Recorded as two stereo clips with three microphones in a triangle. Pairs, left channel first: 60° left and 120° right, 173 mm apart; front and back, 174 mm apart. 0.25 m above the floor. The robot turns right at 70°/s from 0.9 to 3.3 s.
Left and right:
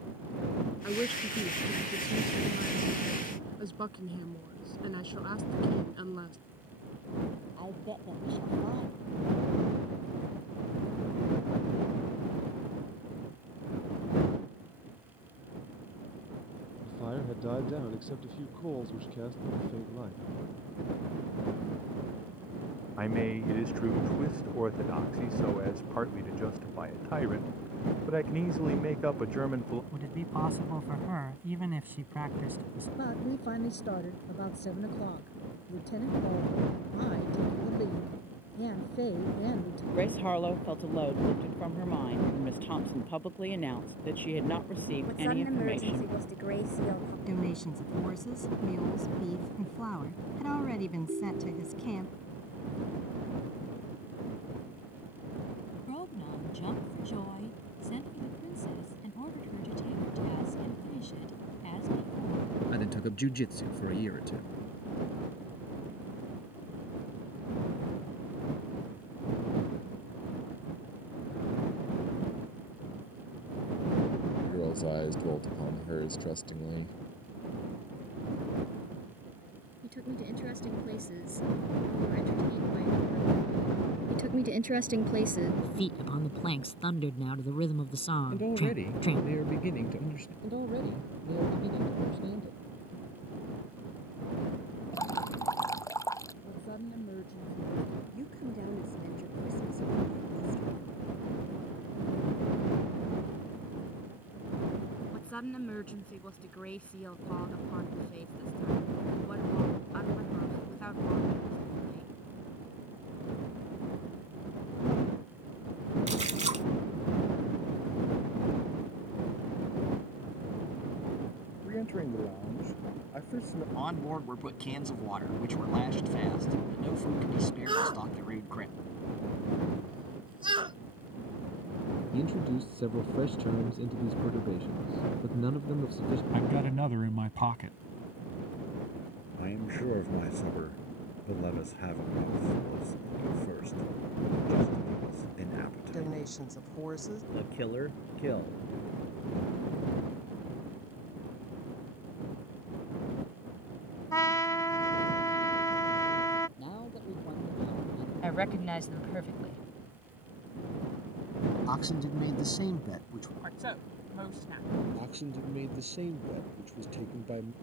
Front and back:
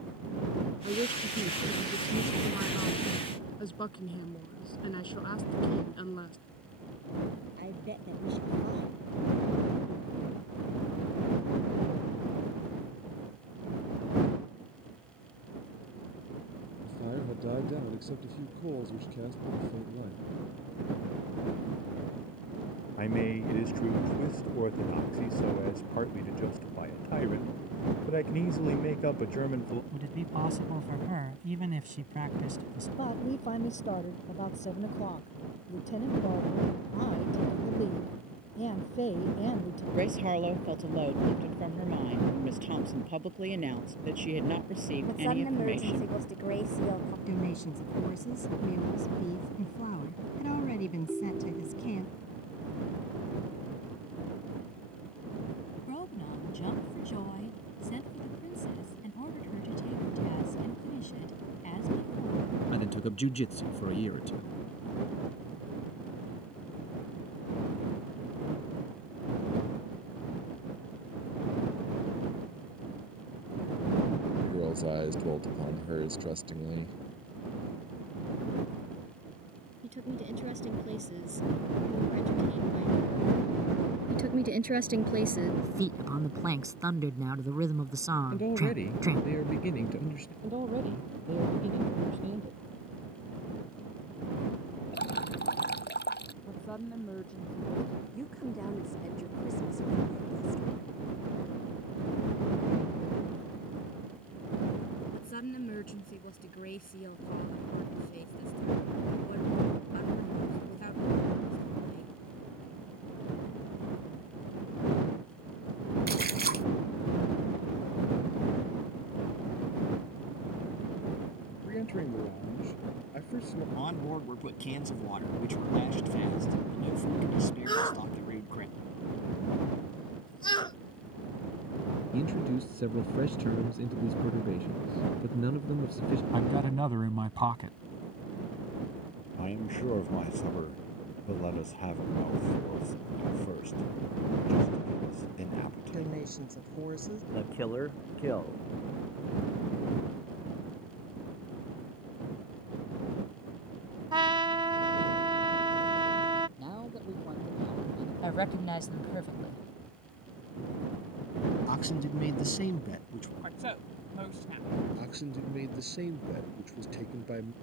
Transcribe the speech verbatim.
I wish the youth could have dismissed from my heart, as Buckingham was, and I shall ask the king unless... I bet that we shall find. The fire had died down except a few coals which cast but a faint light. I may, it is true, twist orthodoxy so as partly to justify a tyrant, but I can easily make up a German philosophy. Would it be possible for her, even if she practiced the spot? We finally started about seven o'clock. Lieutenant Baldwin, I taking the lead, and Faye and Lieutenant... Grace Harlow felt a load lifted from her mind when Miss Thompson publicly announced that she had not received but any information. Sudden emergency was to Gray Seal. Donations of horses, mules, beef, and flour had already been sent to his camp. Grognon jumped for joy, sent for the princess, and ordered her to take her task and finish it, as before. I then took up jiu-jitsu for a year or two. The girl's eyes dwelt upon hers trustingly. He took me to interesting places. We were entertained by her. He took me to interesting places. Feet upon the planks thundered now to the rhythm of the song. And already, tramp, tramp. they are beginning to understand. And already, they are beginning to understand it. A sudden emergency. You come down and spend your Christmas with me, Lester. What sudden emergency was the Gray Seal falling apart the face this time? What wrong, unrehearsed, without warning. Re-entering the lounge, I first saw... On board were put cans of water, which were lashed fast, but no food could be spared to stock the rude crypt. He introduced several fresh terms into these perturbations, but none of them of sufficient... I've got another in my pocket. I am sure of my supper, but let us have a mouthful first, just to give us an appetite. Donations of horses. The killer killed. I recognize them perfectly. Oxenden made the same bet, which... Quite so. Most happy. Oxenden made the same bet, which was taken by...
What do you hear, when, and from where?
0.8 s a woman speaking: 135° left; by 6.4 s 60° right
7.6 s a woman speaking: 175° left
16.8 s a man speaking: 155° left
23.0 s a man speaking: 35° right
29.9 s a man speaking: 165° left
33.0 s a woman speaking: 45° left
40.0 s a woman speaking: 140° left
45.0 s a woman speaking: 45° left
47.3 s a woman speaking: 25° right
51.1 s a ringtone: 100° right
55.9 s a woman speaking: 25° left
62.7 s a man speaking: 50° left
74.4 s a man speaking: 120° left
79.8 s a woman speaking: 135° right
84.1 s a woman speaking: 155° right
85.6 s a man speaking: 110° left
88.3 s a man speaking: 30° left
90.4 s a man speaking: 135° right
94.9 s dripping: 10° right
96.4 s a woman speaking: 85° left
98.1 s a woman speaking: 90° right
105.1 s a woman speaking: 20° right
116.1 s a splash: 165° right
121.6 s a man speaking: 15° right
123.8 s a man speaking: 25° right
127.7 s a shout: 60° right
132.1 s a man speaking: 170° right
136.3 s a man speaking: 130° right
139.4 s a man speaking: 45° left
145.9 s a woman speaking: 150° left
147.3 s a man speaking: 75° left
154.1 s a trumpet: 125° left
156.6 s a man speaking: 115° left
158.2 s a woman speaking: 15° right
161.7 s a man speaking: straight ahead
163.4 s a woman speaking: 170° right
164.9 s a man speaking: 170° right